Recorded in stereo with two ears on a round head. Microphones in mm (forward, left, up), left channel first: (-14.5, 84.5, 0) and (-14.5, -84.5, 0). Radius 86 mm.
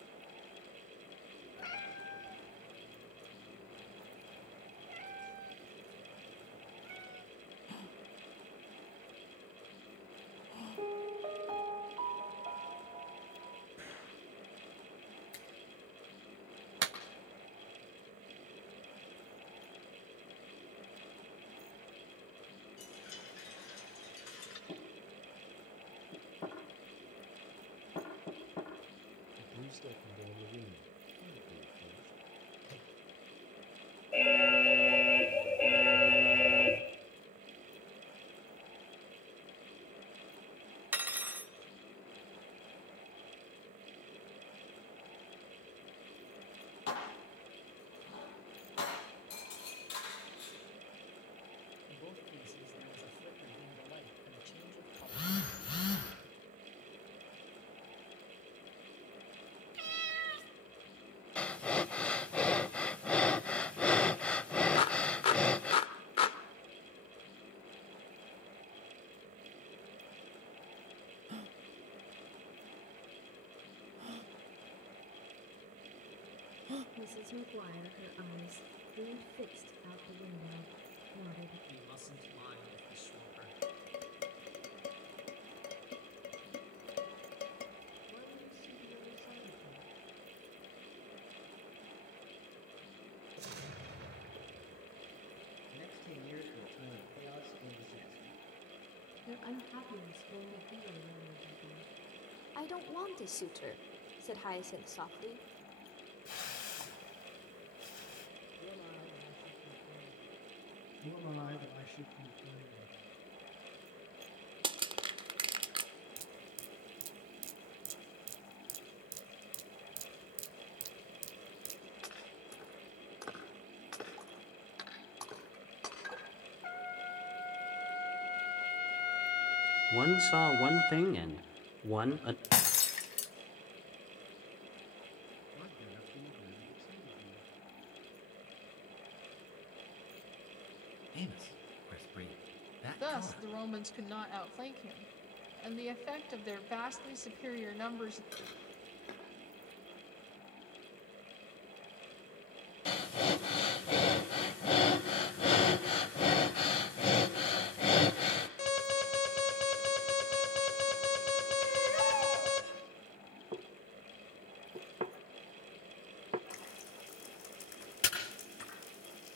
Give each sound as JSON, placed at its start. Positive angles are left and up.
{"t": 1.6, "sound": "a cat meowing", "side_deg": 25, "distance_m": 2.5}
{"t": 7.7, "sound": "a gasp", "side_deg": 35, "distance_m": 3.5}
{"t": 10.8, "sound": "a piano", "side_deg": -25, "distance_m": 0.6}
{"t": 13.8, "sound": "a gunshot", "side_deg": -10, "distance_m": 8.5}
{"t": 15.3, "sound": "a finger snap", "side_deg": 85, "distance_m": 5.5}
{"t": 16.8, "sound": "a clap", "side_deg": -70, "distance_m": 2.0}
{"t": 22.8, "sound": "a chime", "side_deg": 80, "distance_m": 8.5}
{"t": 24.7, "sound": "knocking", "side_deg": 20, "distance_m": 7.0}
{"t": 29.4, "sound": "a man speaking", "side_deg": -40, "distance_m": 1.2}
{"t": 32.6, "sound": "a microwave", "side_deg": 40, "distance_m": 6.5}
{"t": 34.1, "sound": "an alarm", "side_deg": 5, "distance_m": 1.9}
{"t": 40.9, "sound": "cutlery clinking", "side_deg": -10, "distance_m": 1.1}
{"t": 46.9, "sound": "dishes clattering", "side_deg": 70, "distance_m": 9.0}
{"t": 51.9, "sound": "a man speaking", "side_deg": 30, "distance_m": 3.5}
{"t": 55.0, "sound": "a phone buzzing", "side_deg": 25, "distance_m": 5.5}
{"t": 59.7, "sound": "a cat meowing", "side_deg": -70, "distance_m": 1.2}
{"t": 61.4, "sound": "breathing", "side_deg": 5, "distance_m": 0.7}
{"t": 64.8, "sound": "a clap", "side_deg": 30, "distance_m": 0.9}
{"t": 71.3, "sound": "a gasp", "side_deg": -35, "distance_m": 0.5}
{"t": 77.0, "sound": "a woman speaking", "side_deg": -55, "distance_m": 2.0}
{"t": 81.7, "sound": "a man speaking", "side_deg": 75, "distance_m": 6.5}
{"t": 83.6, "sound": "dishes clattering", "side_deg": 50, "distance_m": 1.5}
{"t": 88.1, "sound": "a woman speaking", "side_deg": 45, "distance_m": 5.0}
{"t": 93.4, "sound": "an explosion", "side_deg": -60, "distance_m": 1.1}
{"t": 95.7, "sound": "a man speaking", "side_deg": 45, "distance_m": 7.0}
{"t": 99.3, "sound": "a woman speaking", "side_deg": 25, "distance_m": 7.0}
{"t": 102.5, "sound": "a woman speaking", "side_deg": 20, "distance_m": 1.7}
{"t": 106.2, "sound": "a whoosh", "side_deg": 45, "distance_m": 3.5}
{"t": 108.6, "sound": "a man speaking", "side_deg": 50, "distance_m": 2.0}
{"t": 111.0, "sound": "a man speaking", "side_deg": 65, "distance_m": 3.5}
{"t": 114.6, "sound": "crushing", "side_deg": -25, "distance_m": 0.7}
{"t": 116.2, "sound": "dripping", "side_deg": -75, "distance_m": 1.2}
{"t": 122.0, "sound": "chopping", "side_deg": -5, "distance_m": 9.5}
{"t": 126.6, "sound": "a trumpet", "side_deg": 55, "distance_m": 3.5}
{"t": 129.9, "sound": "a man speaking", "side_deg": -5, "distance_m": 1.2}
{"t": 132.4, "sound": "breaking glass", "side_deg": 35, "distance_m": 1.6}
{"t": 135.6, "sound": "a man speaking", "side_deg": 80, "distance_m": 5.5}
{"t": 141.1, "sound": "a man speaking", "side_deg": 65, "distance_m": 3.0}
{"t": 143.0, "sound": "a woman speaking", "side_deg": -5, "distance_m": 2.5}
{"t": 148.3, "sound": "dishes clattering", "side_deg": 40, "distance_m": 5.0}
{"t": 152.8, "sound": "breathing", "side_deg": 30, "distance_m": 1.3}
{"t": 158.6, "sound": "an alarm", "side_deg": 40, "distance_m": 4.5}
{"t": 161.6, "sound": "a baby crying", "side_deg": 80, "distance_m": 5.5}
{"t": 163.5, "sound": "knocking", "side_deg": -35, "distance_m": 0.9}
{"t": 166.5, "sound": "frying", "side_deg": 65, "distance_m": 8.5}